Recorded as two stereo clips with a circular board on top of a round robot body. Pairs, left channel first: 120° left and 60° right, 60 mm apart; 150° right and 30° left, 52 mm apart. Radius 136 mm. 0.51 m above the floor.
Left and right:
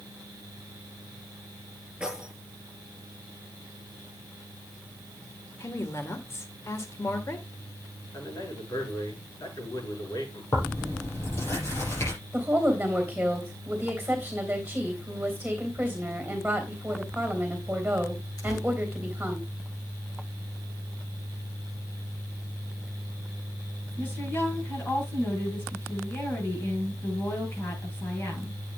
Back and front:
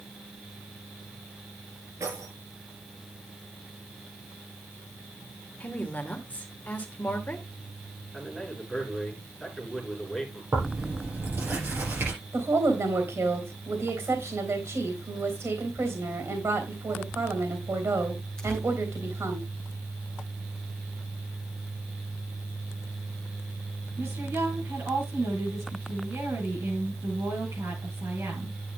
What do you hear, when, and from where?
2.0 s keys jangling: 20° left, 6.5 m
5.6 s a woman speaking: 155° left, 2.5 m
8.1 s a man speaking: 120° left, 7 m
10.5 s tearing paper: 75° left, 7.5 m
12.3 s a woman speaking: 10° left, 3 m
18.4 s tearing paper: 130° left, 6 m
24.0 s a woman speaking: 60° left, 10 m